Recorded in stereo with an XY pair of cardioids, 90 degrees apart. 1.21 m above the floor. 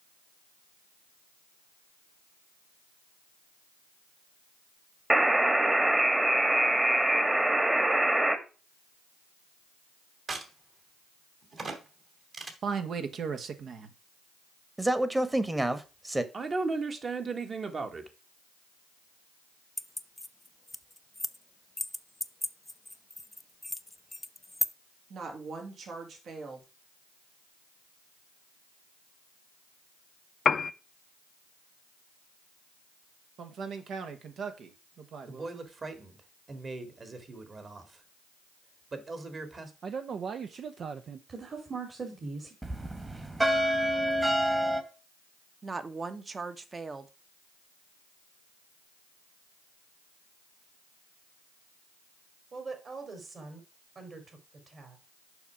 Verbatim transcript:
Fine way to cure a sick man. Is that what you're thinking of? Sit. I don't understand anything about it. Not one charge failed. From Fleming County, Kentucky, replied Wilson. The boy looked frightened and made as if he would run off. But Elzevir passed... I don't know why you should have thought of him. To the hoof marks of these... Not one charge failed. Well, the eldest son undertook the task.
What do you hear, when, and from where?
5.1 s a buzzer: 20° right, 1.6 m
10.3 s a crack: 45° right, 2.5 m
12.6 s a woman speaking: 60° right, 1.5 m
14.8 s a man speaking: 15° right, 1.4 m
16.3 s a woman speaking: 40° right, 2 m
19.8 s keys jangling: 10° left, 0.7 m
25.1 s a woman speaking: 60° right, 2.5 m
30.4 s a piano: 50° left, 0.6 m
33.4 s a man speaking: 70° right, 1.7 m
35.3 s a man speaking: 40° right, 2.5 m
39.8 s a man speaking: 55° right, 0.8 m
41.3 s a woman speaking: 40° right, 2.5 m
42.6 s a bell: 15° right, 1.6 m
45.6 s a woman speaking: 30° right, 1.2 m
52.5 s a woman speaking: 45° right, 3.5 m